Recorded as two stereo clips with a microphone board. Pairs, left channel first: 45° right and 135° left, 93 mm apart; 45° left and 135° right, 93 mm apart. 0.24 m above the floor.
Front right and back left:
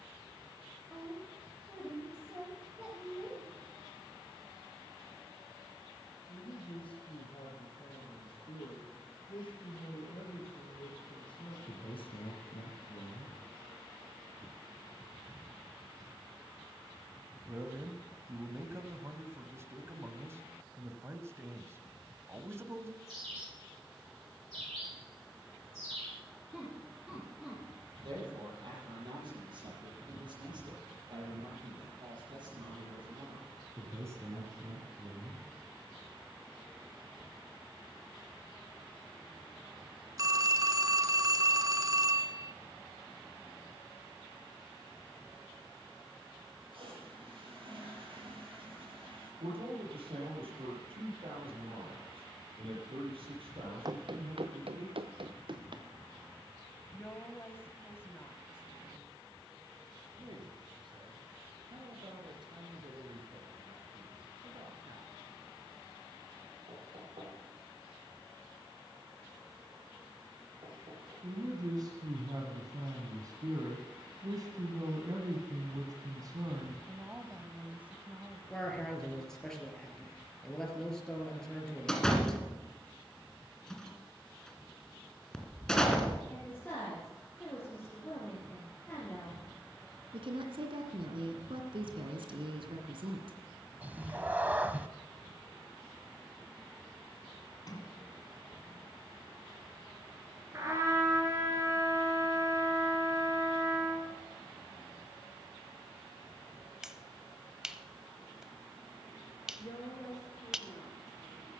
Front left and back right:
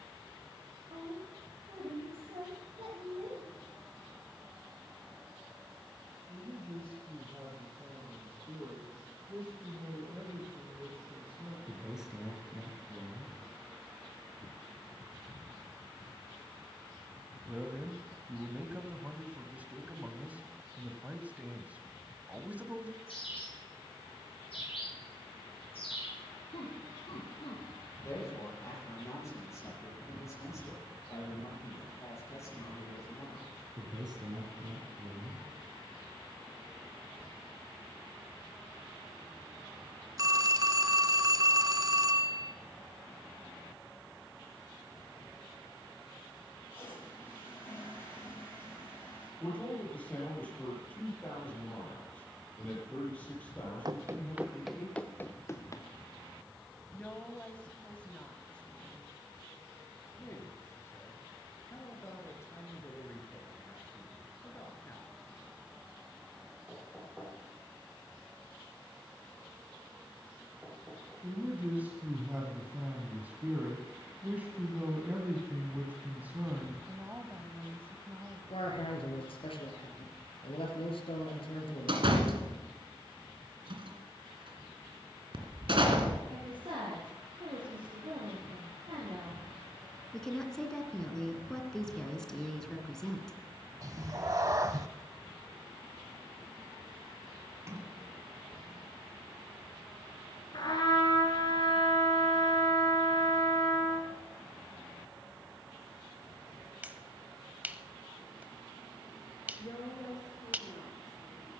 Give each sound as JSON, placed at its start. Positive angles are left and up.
{"t": 0.9, "sound": "a woman speaking", "azimuth_deg": -145, "distance_m": 9.0}
{"t": 6.3, "sound": "a man speaking", "azimuth_deg": -65, "distance_m": 6.5}
{"t": 11.7, "sound": "a man speaking", "azimuth_deg": -50, "distance_m": 3.5}
{"t": 17.5, "sound": "a man speaking", "azimuth_deg": 165, "distance_m": 1.1}
{"t": 23.1, "sound": "a bird", "azimuth_deg": 40, "distance_m": 5.0}
{"t": 26.5, "sound": "laughter", "azimuth_deg": 55, "distance_m": 7.5}
{"t": 28.0, "sound": "a woman speaking", "azimuth_deg": 105, "distance_m": 7.5}
{"t": 33.8, "sound": "a man speaking", "azimuth_deg": -170, "distance_m": 3.0}
{"t": 40.2, "sound": "a phone ringing", "azimuth_deg": 180, "distance_m": 1.2}
{"t": 46.7, "sound": "a toilet flushing", "azimuth_deg": 115, "distance_m": 7.5}
{"t": 49.4, "sound": "a man speaking", "azimuth_deg": 120, "distance_m": 7.0}
{"t": 53.9, "sound": "running footsteps", "azimuth_deg": 180, "distance_m": 1.1}
{"t": 56.9, "sound": "a woman speaking", "azimuth_deg": -15, "distance_m": 1.3}
{"t": 60.2, "sound": "a man speaking", "azimuth_deg": 105, "distance_m": 3.5}
{"t": 66.7, "sound": "knocking", "azimuth_deg": 145, "distance_m": 7.0}
{"t": 71.2, "sound": "a man speaking", "azimuth_deg": 160, "distance_m": 1.5}
{"t": 76.9, "sound": "a woman speaking", "azimuth_deg": -170, "distance_m": 1.3}
{"t": 78.5, "sound": "a man speaking", "azimuth_deg": 40, "distance_m": 4.0}
{"t": 81.9, "sound": "a door slam", "azimuth_deg": -125, "distance_m": 2.0}
{"t": 86.3, "sound": "a woman speaking", "azimuth_deg": -115, "distance_m": 4.5}
{"t": 90.1, "sound": "a woman speaking", "azimuth_deg": 130, "distance_m": 2.5}
{"t": 93.8, "sound": "a cat meowing", "azimuth_deg": -160, "distance_m": 0.6}
{"t": 97.7, "sound": "a sliding door", "azimuth_deg": -80, "distance_m": 1.9}
{"t": 100.5, "sound": "a trumpet", "azimuth_deg": 80, "distance_m": 3.0}
{"t": 106.8, "sound": "a finger snap", "azimuth_deg": -155, "distance_m": 0.7}
{"t": 109.6, "sound": "a woman speaking", "azimuth_deg": 0, "distance_m": 4.0}